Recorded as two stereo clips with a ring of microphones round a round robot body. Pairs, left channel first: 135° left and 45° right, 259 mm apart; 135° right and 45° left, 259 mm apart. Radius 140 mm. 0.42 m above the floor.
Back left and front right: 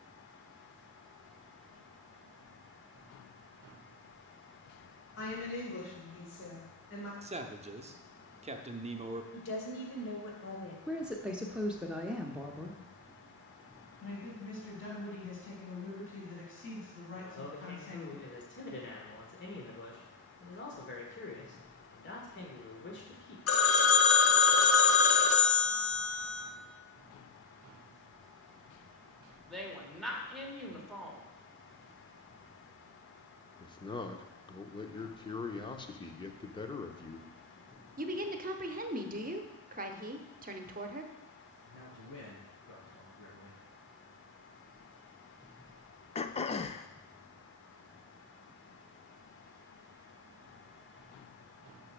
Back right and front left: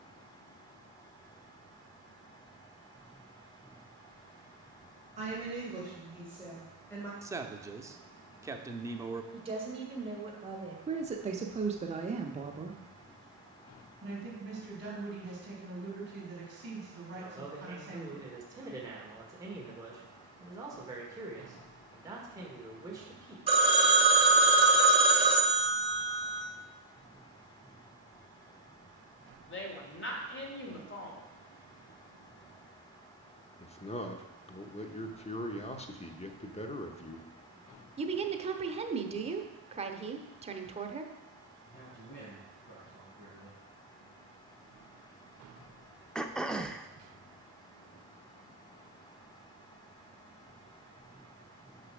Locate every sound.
5.2 s a woman speaking: 105° left, 2.5 m; by 7.1 s 150° left, 2.0 m
7.2 s a man speaking: 20° right, 0.8 m
9.3 s a woman speaking: 110° left, 2 m
10.9 s a woman speaking: 35° left, 0.8 m
14.0 s a woman speaking: 90° left, 4 m
17.1 s a man speaking: 115° left, 1.6 m
23.5 s a phone ringing: 110° left, 1.4 m
29.5 s a woman speaking: 135° right, 1.8 m
33.6 s a man speaking: 170° right, 0.8 m
38.0 s a woman speaking: 10° right, 0.9 m
41.6 s a man speaking: 175° left, 4 m
46.1 s throat clearing: 145° left, 0.5 m